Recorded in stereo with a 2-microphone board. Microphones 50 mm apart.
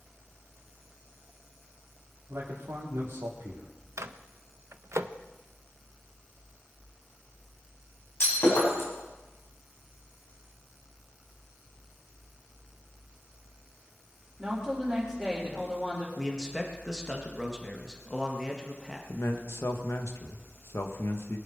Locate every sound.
2.3 s a man speaking: 60° right (ahead or behind), 2.5 m
4.0 s a microwave: 65° right (ahead or behind), 0.5 m
8.2 s breaking glass: 60° left (ahead or behind), 4.5 m
14.4 s a woman speaking: 20° right (ahead or behind), 3.5 m
16.2 s a man speaking: 10° right (ahead or behind), 1.5 m
19.1 s a man speaking: 55° left (ahead or behind), 1.3 m